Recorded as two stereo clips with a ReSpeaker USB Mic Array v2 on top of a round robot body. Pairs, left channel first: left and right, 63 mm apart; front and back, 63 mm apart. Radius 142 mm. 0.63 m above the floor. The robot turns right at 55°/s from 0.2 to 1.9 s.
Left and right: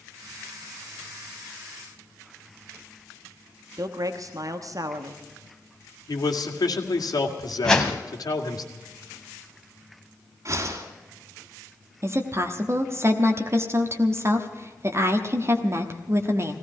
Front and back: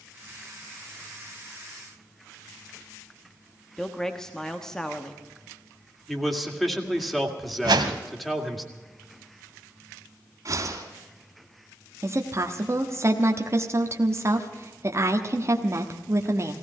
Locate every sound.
3.8 s a man speaking: 80° right, 1.2 m
6.1 s a man speaking: 90° left, 2.5 m
7.6 s a whoosh: 170° left, 1.3 m
10.4 s a whoosh: 135° right, 2.5 m
12.0 s a woman speaking: 135° right, 1.3 m